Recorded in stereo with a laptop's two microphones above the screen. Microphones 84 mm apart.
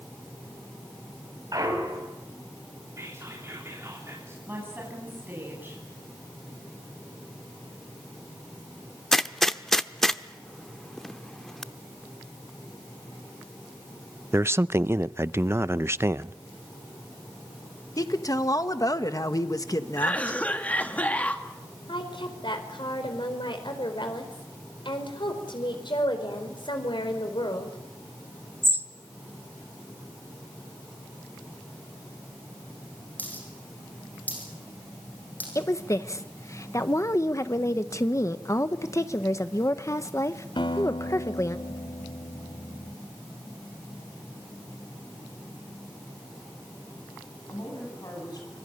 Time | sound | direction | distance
1.5 | a clunk | 45° right (ahead or behind) | 5.5 m
3.0 | whispering | 35° right (ahead or behind) | 3.5 m
4.5 | a woman speaking | 25° right (ahead or behind) | 8.5 m
9.1 | a gunshot | 5° left (ahead or behind) | 0.7 m
14.3 | a man speaking | 30° right (ahead or behind) | 0.5 m
18.0 | a woman speaking | 45° left (ahead or behind) | 1.4 m
20.0 | a cough | 15° left (ahead or behind) | 1.3 m
21.9 | a woman speaking | 70° left (ahead or behind) | 4.5 m
28.6 | a bird | 25° right (ahead or behind) | 0.9 m
33.2 | a dropped coin | 20° left (ahead or behind) | 5 m
35.5 | a woman speaking | 40° left (ahead or behind) | 0.9 m
40.6 | a guitar | 70° left (ahead or behind) | 2 m
47.5 | a woman speaking | 50° left (ahead or behind) | 8.5 m